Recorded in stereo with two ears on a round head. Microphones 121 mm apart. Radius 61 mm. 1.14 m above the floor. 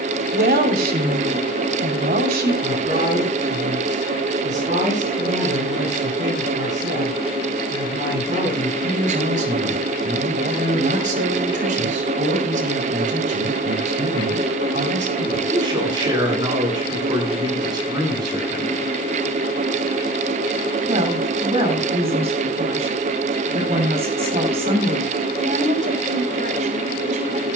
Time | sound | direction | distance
0.3 | a woman speaking | 70° right (ahead or behind) | 3.5 m
2.6 | a man speaking | 60° right (ahead or behind) | 9 m
8.8 | a man speaking | 60° right (ahead or behind) | 6.5 m
15.5 | a man speaking | 35° right (ahead or behind) | 9.5 m
20.9 | a woman speaking | 45° right (ahead or behind) | 7.5 m
25.4 | a woman speaking | 55° right (ahead or behind) | 5.5 m